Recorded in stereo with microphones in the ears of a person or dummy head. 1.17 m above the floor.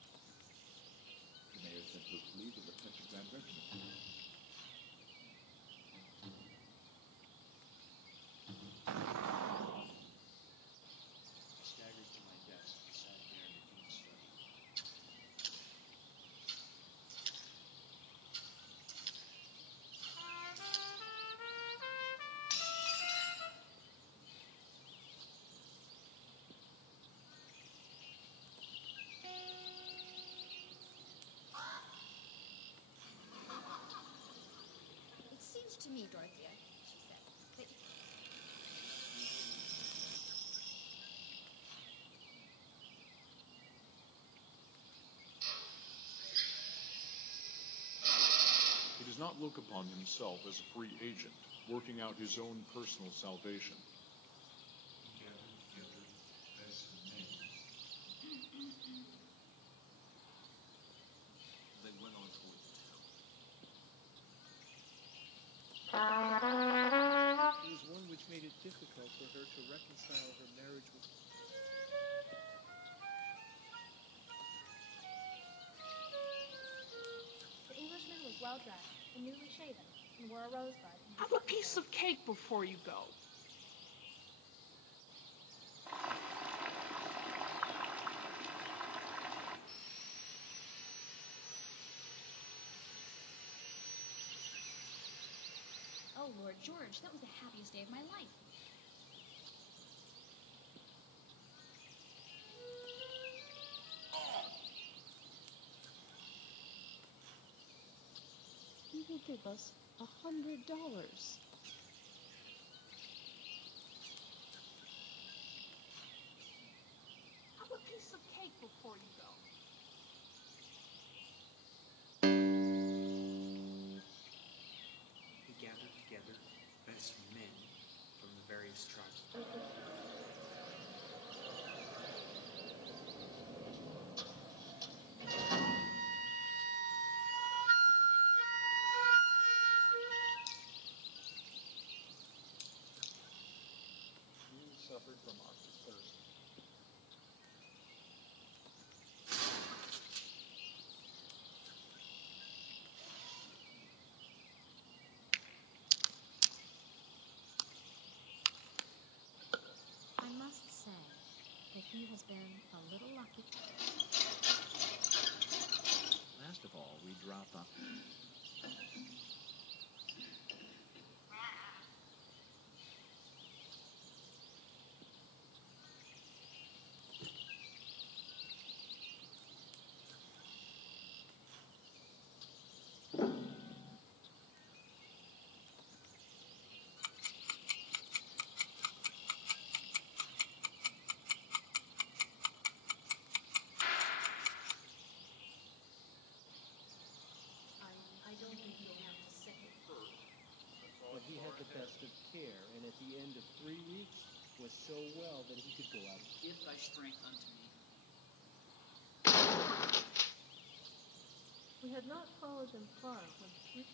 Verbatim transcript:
Command Central Police of the tenth Grand Regiment. I staggered to my desk, sat there, and retained my breath. It seems to me, Dorothea, she said, that... He does not look upon himself as a free agent, working out his own personal salvation. He gathered together the best of men. They went on towards town. It was one which made it difficult for her to reconcile her marriage with... The Englishman was well-dressed and newly shaven, and wore a rosebud in his Have a piece of cake before you go. Oh, Lord George, that was the happiest day of my life. He will give us a hundred dollars. Have a piece of cake before you go. He gathered together the best men from the various tribes. He suffered from Arctic thirst. I must say that he has been a little lucky. Last of all, we dropped on... I don't think you'll have to settle. But he had the best of care, and at the end of three weeks was so well that he could go out. Give thy strength unto me. We had not followed them far when three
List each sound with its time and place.
1.5 s a man speaking: 35° right (ahead or behind), 1.9 m
3.7 s a cupboard door: 20° right (ahead or behind), 7 m
8.9 s an explosion: 75° right (ahead or behind), 0.6 m
11.6 s a man speaking: 55° left (ahead or behind), 3 m
14.8 s scissors: 30° right (ahead or behind), 6 m
20.2 s a trumpet: 80° left, 1.8 m
22.5 s dishes clattering: 60° left (ahead or behind), 6 m
29.2 s a guitar: 25° right (ahead or behind), 2.5 m
31.5 s an alarm: 15° right (ahead or behind), 4 m
33.0 s laughter: 75° left (ahead or behind), 9 m
35.3 s a woman speaking: 75° left (ahead or behind), 1.3 m
37.8 s a squeak: 45° right (ahead or behind), 2.0 m
39.2 s a bell: 35° right (ahead or behind), 6.5 m
45.4 s a drill: 45° right (ahead or behind), 7 m
49.0 s a man speaking: 10° left (ahead or behind), 1.0 m
55.0 s a man speaking: 50° left (ahead or behind), 9 m
58.2 s throat clearing: 75° left (ahead or behind), 5 m
61.8 s a man speaking: 80° left, 2 m
65.9 s a trumpet: 25° left (ahead or behind), 1.2 m
67.6 s a man speaking: 35° right (ahead or behind), 0.7 m
70.0 s a clink: 10° right (ahead or behind), 4 m
71.3 s a flute: 60° right (ahead or behind), 1.6 m
77.7 s a woman speaking: 5° right (ahead or behind), 2 m
81.2 s a woman speaking: 50° left (ahead or behind), 0.6 m
85.9 s boiling: 10° right (ahead or behind), 3 m
89.7 s sawing: 5° left (ahead or behind), 8.5 m
96.2 s a woman speaking: 50° left (ahead or behind), 1.7 m
102.3 s a flute: 5° right (ahead or behind), 9 m
104.1 s a shout: 65° right (ahead or behind), 1.9 m
108.9 s a woman speaking: 25° left (ahead or behind), 0.5 m
111.6 s a bird: 75° right (ahead or behind), 3 m
117.6 s a woman speaking: 15° left (ahead or behind), 1.7 m
122.2 s a guitar: 45° right (ahead or behind), 0.7 m
125.5 s a man speaking: 50° left (ahead or behind), 3 m
129.3 s a sliding door: 20° right (ahead or behind), 3.5 m
135.3 s a flute: 40° right (ahead or behind), 1.4 m
140.5 s dripping: 65° left (ahead or behind), 7.5 m
144.5 s a man speaking: 25° left (ahead or behind), 1.9 m
149.3 s a gunshot: 70° right (ahead or behind), 4 m
152.9 s a zipper: 35° right (ahead or behind), 6.5 m
155.3 s a crack: 70° right (ahead or behind), 0.9 m
160.2 s a woman speaking: 70° right (ahead or behind), 0.9 m
163.5 s cutlery clinking: 40° left (ahead or behind), 1.3 m
166.3 s a man speaking: 5° left (ahead or behind), 1.1 m
167.8 s chopping: 45° left (ahead or behind), 4 m
171.3 s a cat meowing: 60° left (ahead or behind), 2.5 m
177.2 s a thud: 50° right (ahead or behind), 1.3 m
183.1 s a piano: 25° left (ahead or behind), 1.2 m
187.0 s ticking: 20° left (ahead or behind), 0.5 m
193.8 s a gunshot: 45° left (ahead or behind), 1.7 m
197.8 s a woman speaking: 80° left, 4 m
199.6 s a man speaking: 60° left (ahead or behind), 3.5 m
201.1 s a man speaking: 15° right (ahead or behind), 1.1 m
206.4 s a man speaking: 60° left (ahead or behind), 2.5 m
209.2 s a gunshot: 15° left (ahead or behind), 0.5 m
211.8 s a woman speaking: 15° right (ahead or behind), 1.6 m